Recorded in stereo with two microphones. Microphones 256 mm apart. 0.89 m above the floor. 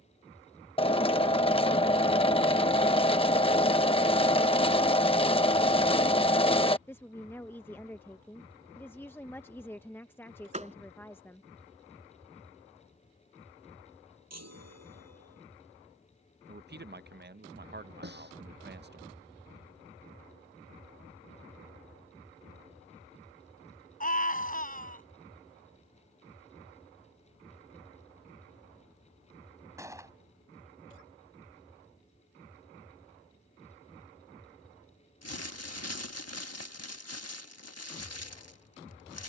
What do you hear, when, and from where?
0.8 s a drill: 20° left (ahead or behind)
6.9 s a woman speaking: 10° left (ahead or behind)
10.5 s a thud: 25° right (ahead or behind)
14.3 s a chime: 80° right
16.5 s a man speaking: 40° right (ahead or behind)
18.0 s a snare drum: 40° right (ahead or behind)
24.0 s a scream: 35° left (ahead or behind)
29.8 s a gunshot: 10° right (ahead or behind)
35.2 s crumpling: 70° left (ahead or behind)